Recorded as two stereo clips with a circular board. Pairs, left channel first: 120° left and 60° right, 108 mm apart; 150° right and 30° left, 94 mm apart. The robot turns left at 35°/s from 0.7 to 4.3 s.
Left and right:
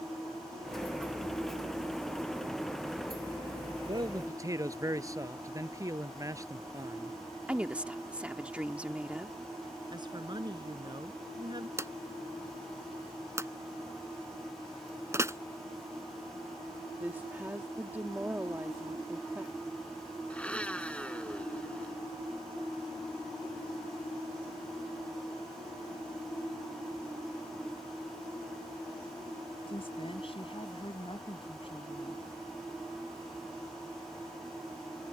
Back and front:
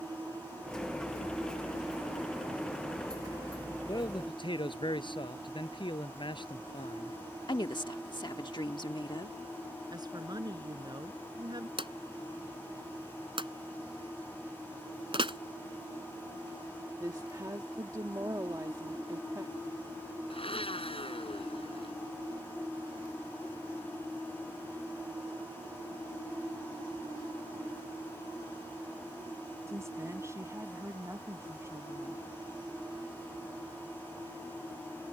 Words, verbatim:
Boil the potatoes very soft, then peel and mash them fine. I knew the stuff that savage dreams are made of. As for money, you know, you have... This has a demoralizing effect. Since then, she had heard nothing from Children.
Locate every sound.
3.9 s a man speaking: 105° right; by 7.2 s 120° right
7.5 s a woman speaking: 135° right
9.9 s a woman speaking: 15° right
11.8 s a drawer: 5° left
17.0 s a woman speaking: 5° left
20.3 s a blender: 160° right
29.7 s a woman speaking: 90° left